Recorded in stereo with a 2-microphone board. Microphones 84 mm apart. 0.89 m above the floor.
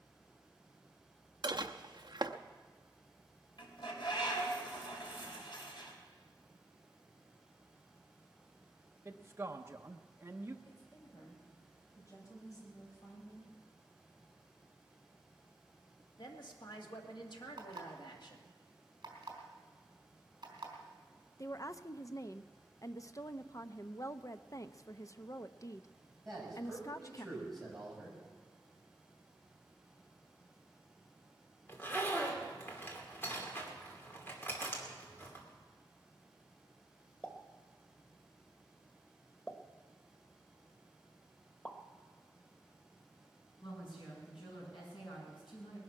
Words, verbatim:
It's gone, John, and you... It's finger. The gentleness is worth finding. Then the spy's weapon in turn went out of action. They were asking his name and bestowing upon him well-bred thanks for his heroic deed. That is and the Scotch captain true, said Alfred. Well, monsieur, the jeweler of S A R makes two hundred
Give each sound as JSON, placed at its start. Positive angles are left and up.
{"t": 1.4, "sound": "dishes clattering", "side_deg": -60, "distance_m": 0.7}
{"t": 3.6, "sound": "a bird", "side_deg": 75, "distance_m": 3.0}
{"t": 9.1, "sound": "a man speaking", "side_deg": -30, "distance_m": 0.7}
{"t": 10.7, "sound": "a woman speaking", "side_deg": 45, "distance_m": 5.0}
{"t": 16.2, "sound": "a woman speaking", "side_deg": 65, "distance_m": 2.0}
{"t": 17.6, "sound": "an alarm clock", "side_deg": -55, "distance_m": 3.5}
{"t": 21.4, "sound": "a woman speaking", "side_deg": 40, "distance_m": 0.6}
{"t": 26.2, "sound": "a man speaking", "side_deg": 0, "distance_m": 5.5}
{"t": 31.7, "sound": "a zipper", "side_deg": 25, "distance_m": 2.5}
{"t": 37.2, "sound": "a pop", "side_deg": 20, "distance_m": 1.3}
{"t": 43.6, "sound": "a woman speaking", "side_deg": 75, "distance_m": 7.0}